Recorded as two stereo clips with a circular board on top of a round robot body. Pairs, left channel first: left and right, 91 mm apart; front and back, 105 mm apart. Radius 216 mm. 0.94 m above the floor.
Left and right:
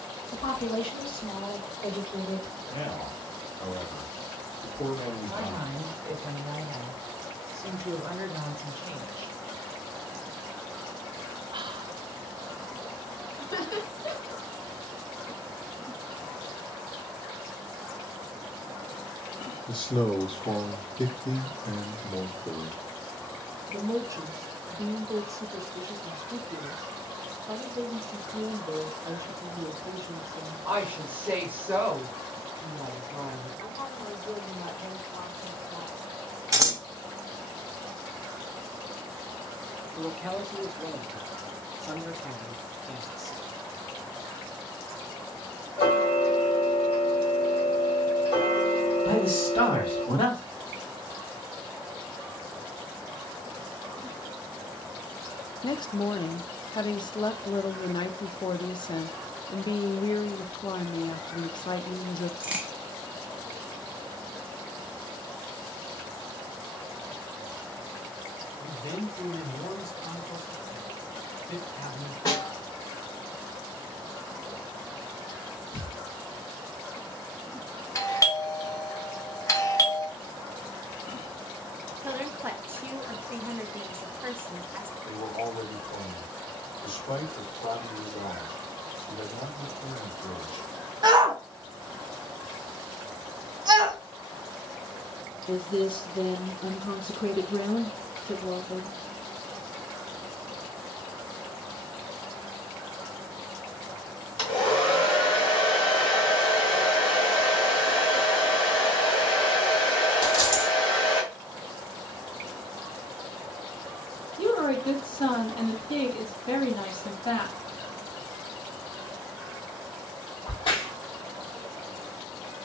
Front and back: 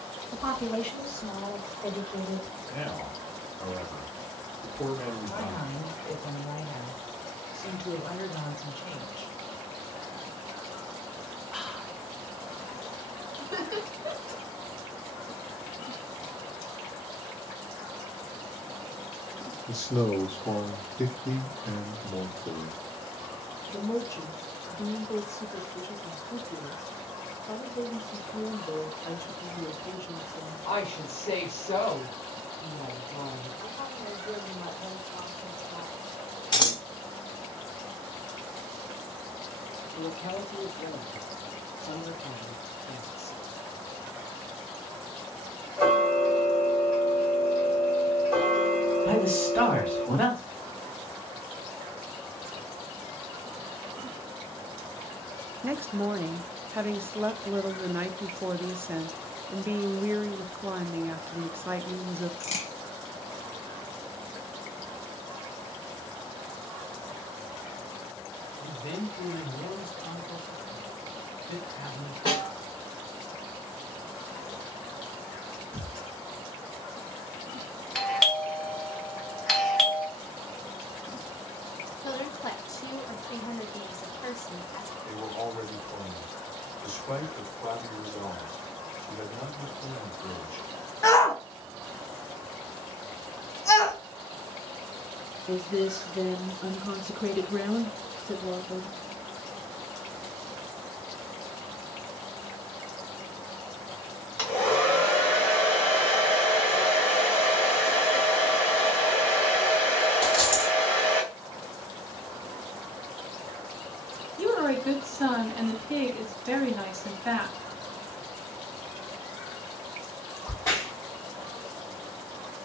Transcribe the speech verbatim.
The population is small, educated. Now, however, the poor man we found... Our times, if any I have, seem to have undergone some change. The snow is falling thickly and mournfully. The merchants, being both superstitious and scrupulous, thought that they would see Colombo entering the occasion saying, I should say so! He had a drawing. I'm talking about building that old conference hall. The locality is relative. Thunder can, thanks. By the stars, what up? Next morning, having slept little the night before the ascent, and being weary with climbing after the excitement of then through an enormous concourse of Fifth Avenue. Children collect two or three hundred names of persons as they were already claimed. Despite her flabby resolve, she had not returned bridge. Is this, then, unconsecrated ground? Said Walford. You are a good son, and the pig is very nice and fat.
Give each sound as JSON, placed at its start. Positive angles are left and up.
{"t": 0.3, "sound": "a woman speaking", "azimuth_deg": 90, "distance_m": 1.6}
{"t": 2.7, "sound": "a man speaking", "azimuth_deg": 65, "distance_m": 2.0}
{"t": 5.3, "sound": "a woman speaking", "azimuth_deg": -40, "distance_m": 1.1}
{"t": 11.5, "sound": "whispering", "azimuth_deg": -95, "distance_m": 0.6}
{"t": 13.4, "sound": "laughter", "azimuth_deg": 130, "distance_m": 1.1}
{"t": 19.7, "sound": "a man speaking", "azimuth_deg": 90, "distance_m": 1.5}
{"t": 23.7, "sound": "a woman speaking", "azimuth_deg": -55, "distance_m": 0.9}
{"t": 30.6, "sound": "a woman speaking", "azimuth_deg": -20, "distance_m": 1.0}
{"t": 33.6, "sound": "a woman speaking", "azimuth_deg": 55, "distance_m": 1.8}
{"t": 36.5, "sound": "scissors", "azimuth_deg": -45, "distance_m": 0.8}
{"t": 40.0, "sound": "a man speaking", "azimuth_deg": 0, "distance_m": 0.8}
{"t": 45.8, "sound": "ticking", "azimuth_deg": 85, "distance_m": 1.8}
{"t": 49.0, "sound": "a man speaking", "azimuth_deg": 80, "distance_m": 1.9}
{"t": 55.6, "sound": "a woman speaking", "azimuth_deg": 115, "distance_m": 0.5}
{"t": 62.4, "sound": "a crack", "azimuth_deg": -15, "distance_m": 0.5}
{"t": 68.6, "sound": "a man speaking", "azimuth_deg": 40, "distance_m": 1.4}
{"t": 72.2, "sound": "a snare drum", "azimuth_deg": 45, "distance_m": 1.9}
{"t": 75.7, "sound": "a thud", "azimuth_deg": 80, "distance_m": 1.6}
{"t": 78.0, "sound": "a doorbell", "azimuth_deg": 85, "distance_m": 1.0}
{"t": 82.0, "sound": "a woman speaking", "azimuth_deg": -35, "distance_m": 0.9}
{"t": 85.0, "sound": "a man speaking", "azimuth_deg": 75, "distance_m": 1.8}
{"t": 91.0, "sound": "a shout", "azimuth_deg": -60, "distance_m": 0.7}
{"t": 95.5, "sound": "a woman speaking", "azimuth_deg": 95, "distance_m": 1.3}
{"t": 104.4, "sound": "a hair dryer", "azimuth_deg": 70, "distance_m": 1.4}
{"t": 110.2, "sound": "a dropped coin", "azimuth_deg": 40, "distance_m": 1.8}
{"t": 114.4, "sound": "a woman speaking", "azimuth_deg": 95, "distance_m": 1.7}
{"t": 120.5, "sound": "a crack", "azimuth_deg": 65, "distance_m": 1.9}